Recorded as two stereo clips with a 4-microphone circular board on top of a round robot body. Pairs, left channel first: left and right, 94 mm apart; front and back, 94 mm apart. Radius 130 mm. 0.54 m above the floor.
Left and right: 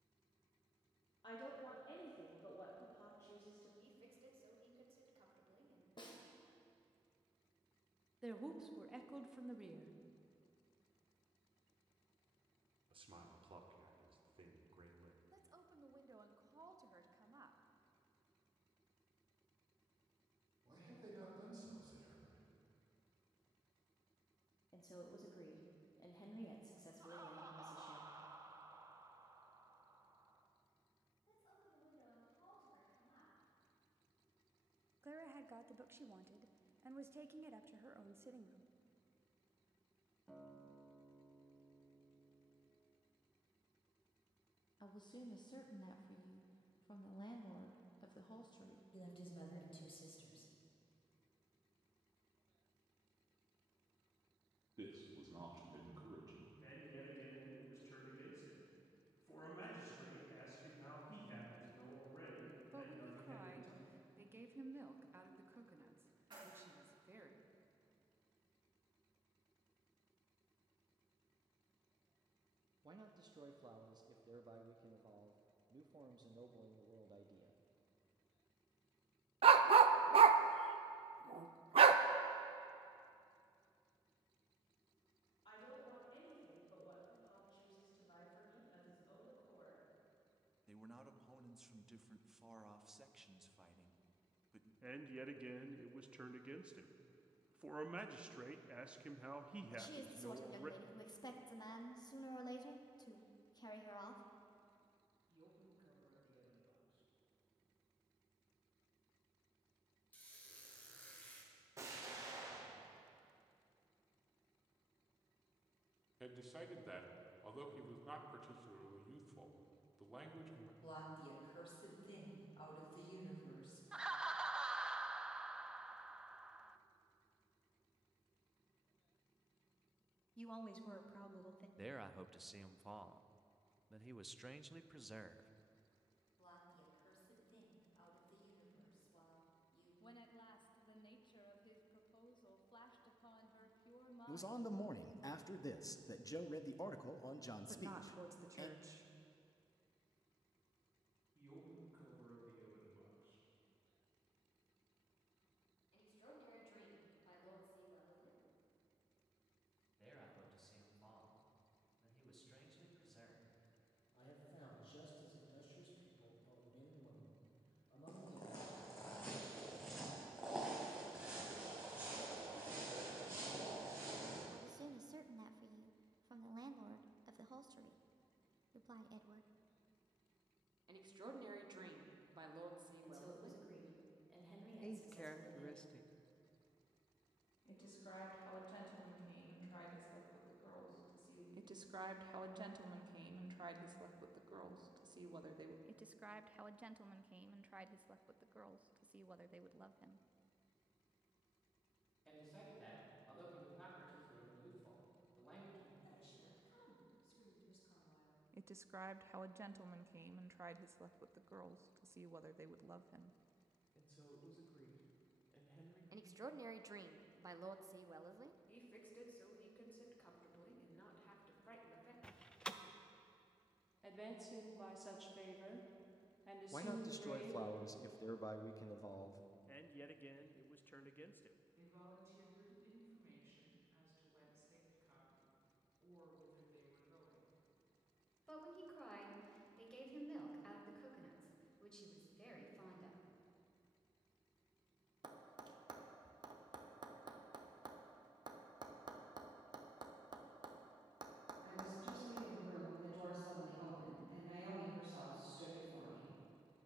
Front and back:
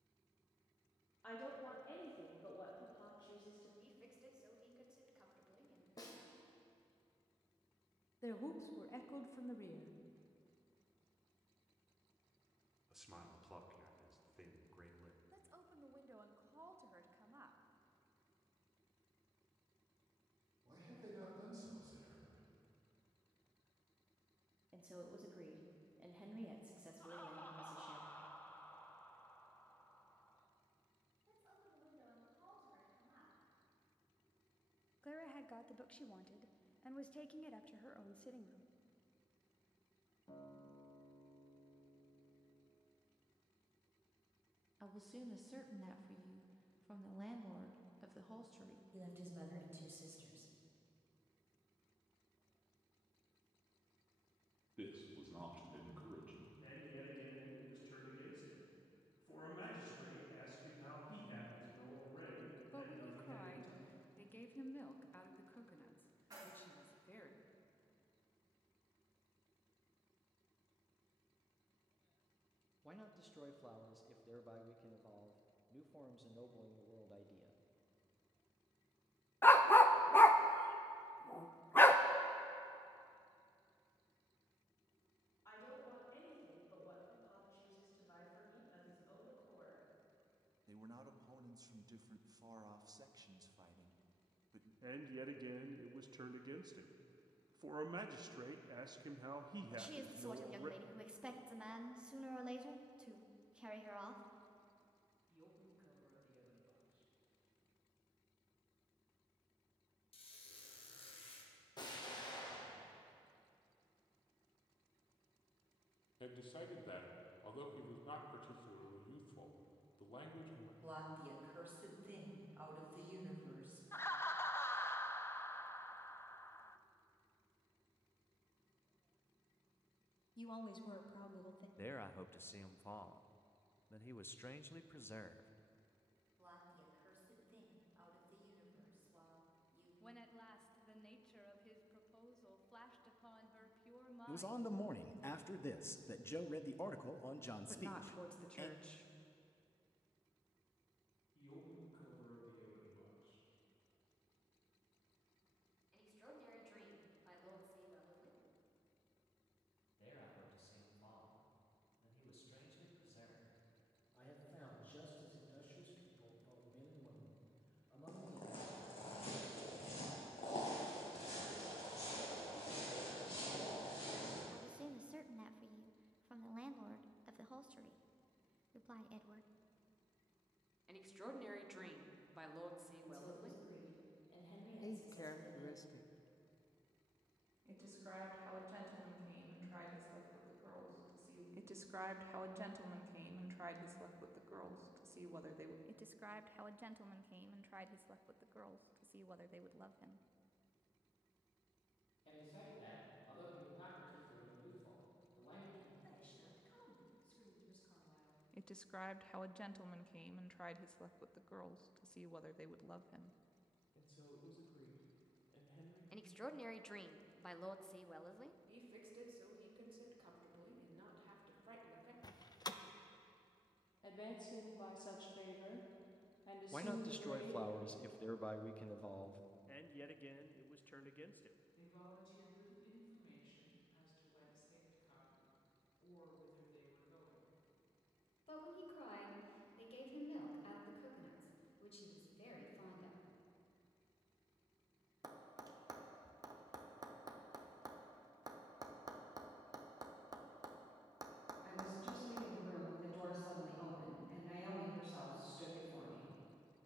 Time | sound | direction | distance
1.2 | a woman speaking | 75° left | 1.8 m
3.8 | a woman speaking | 100° right | 2.5 m
6.0 | a snare drum | 50° left | 1.8 m
8.2 | a woman speaking | 15° right | 1.2 m
12.9 | a man speaking | 95° right | 1.7 m
15.3 | a woman speaking | 125° right | 1.1 m
20.6 | a man speaking | 130° right | 5 m
24.7 | a woman speaking | 110° left | 1.4 m
27.0 | laughter | 60° right | 1.4 m
31.3 | a woman speaking | 120° left | 4.5 m
35.0 | a woman speaking | 65° right | 0.8 m
40.3 | a guitar | straight ahead | 1.6 m
44.8 | a woman speaking | 90° left | 1.0 m
48.9 | a woman speaking | 115° left | 3 m
54.8 | a man speaking | 110° right | 1.7 m
56.6 | a man speaking | 30° left | 5 m
62.7 | a woman speaking | 50° right | 1.3 m
66.3 | keys jangling | 130° right | 5 m
72.8 | a man speaking | 90° right | 0.9 m
79.4 | a dog barking | 70° right | 0.5 m
85.5 | a woman speaking | 60° left | 5.5 m
90.7 | a man speaking | 175° right | 1.1 m
94.8 | a man speaking | 165° right | 0.8 m
99.7 | a woman speaking | 105° left | 1.4 m
105.3 | a man speaking | 110° right | 4.5 m
110.1 | a squeak | 15° left | 1.6 m
111.8 | an explosion | 35° right | 1.9 m
116.2 | a man speaking | 5° right | 1.7 m
120.8 | a woman speaking | 110° left | 4 m
123.9 | laughter | 20° right | 0.7 m
130.4 | a woman speaking | 15° left | 1.2 m
131.8 | a man speaking | 5° right | 0.6 m
136.4 | a woman speaking | 115° left | 3.5 m
140.0 | a woman speaking | 80° left | 1.4 m
144.3 | a man speaking | 55° left | 0.8 m
147.7 | a woman speaking | 70° right | 1.1 m
151.3 | a man speaking | 25° right | 5.5 m
155.9 | a woman speaking | 90° left | 5.5 m
160.0 | a man speaking | 5° left | 3.5 m
164.1 | a man speaking | 70° left | 5 m
168.1 | footsteps | 55° left | 2.5 m
174.5 | a woman speaking | 105° right | 0.9 m
180.9 | a woman speaking | 95° right | 1.6 m
183.0 | a woman speaking | 5° right | 3.5 m
184.8 | a man speaking | 15° left | 1.0 m
187.7 | a woman speaking | 120° left | 4 m
191.5 | a woman speaking | 120° right | 1.3 m
195.8 | a woman speaking | 145° right | 0.7 m
202.2 | a man speaking | 5° left | 5 m
206.0 | a woman speaking | 75° left | 4 m
208.5 | a woman speaking | 75° right | 0.6 m
213.9 | a woman speaking | 15° left | 1.7 m
216.1 | a woman speaking | 80° right | 0.9 m
218.7 | a woman speaking | 160° left | 2.5 m
222.2 | a door slam | 15° left | 0.7 m
224.0 | a woman speaking | 5° right | 1.5 m
226.7 | a man speaking | 70° left | 1.0 m
229.7 | a man speaking | 50° left | 0.8 m
231.8 | a woman speaking | 30° right | 5.5 m
238.5 | a woman speaking | 5° left | 2.5 m
245.2 | tapping | 130° right | 1.1 m
251.6 | a woman speaking | 85° right | 5 m